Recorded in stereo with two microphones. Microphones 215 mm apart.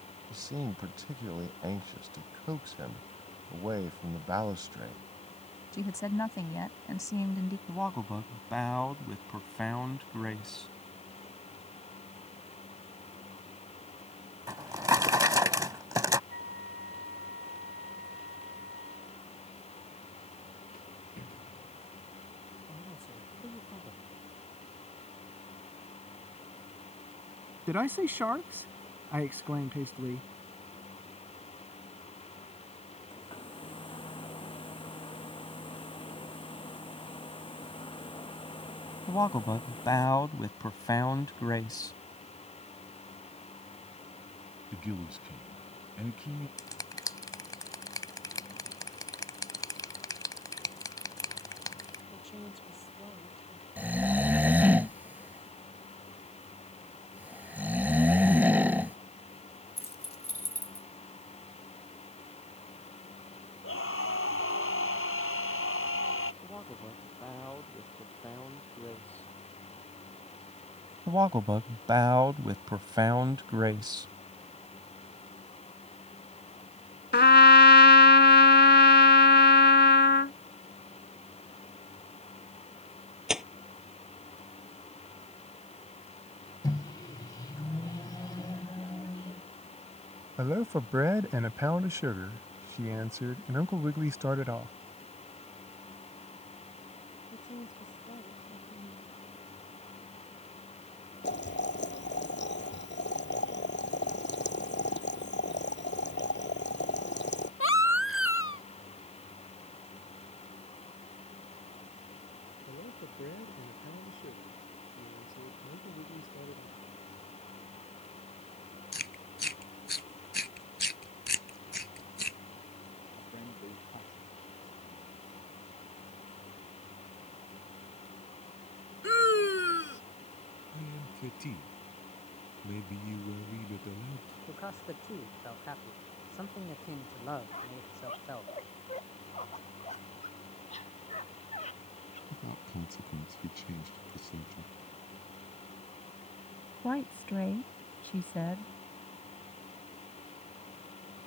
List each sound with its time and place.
0.3 s a man speaking: 20° right (ahead or behind)
5.7 s a woman speaking: 15° left (ahead or behind)
7.7 s a man speaking: centre (ahead or behind)
14.5 s a drawer: 15° right (ahead or behind)
16.3 s a flute: 65° left (ahead or behind)
20.7 s a rattle: 40° left (ahead or behind)
22.7 s a man speaking: centre (ahead or behind)
27.7 s a man speaking: 10° right (ahead or behind)
33.1 s a hair dryer: 20° left (ahead or behind)
39.1 s a man speaking: 15° left (ahead or behind)
44.7 s a man speaking: 5° right (ahead or behind)
46.6 s a finger snap: 15° left (ahead or behind)
52.1 s a woman speaking: centre (ahead or behind)
53.8 s snoring: 10° right (ahead or behind)
59.8 s keys jangling: 45° left (ahead or behind)
63.6 s a scream: 75° left (ahead or behind)
66.4 s a man speaking: 5° left (ahead or behind)
71.1 s a man speaking: 20° right (ahead or behind)
77.1 s a trumpet: 50° left (ahead or behind)
83.3 s tearing paper: centre (ahead or behind)
86.6 s a microwave: 20° left (ahead or behind)
90.4 s a man speaking: 15° right (ahead or behind)
97.3 s a woman speaking: 35° left (ahead or behind)
101.2 s boiling: 55° left (ahead or behind)
107.6 s a baby crying: 70° left (ahead or behind)
112.7 s a man speaking: 60° left (ahead or behind)
118.9 s chewing: 50° left (ahead or behind)
123.2 s a man speaking: 35° left (ahead or behind)
129.0 s a scream: 60° left (ahead or behind)
130.7 s a man speaking: 45° left (ahead or behind)
134.5 s a man speaking: 10° left (ahead or behind)
137.5 s a squeak: 30° left (ahead or behind)
142.3 s a man speaking: 45° left (ahead or behind)
146.8 s a woman speaking: 10° left (ahead or behind)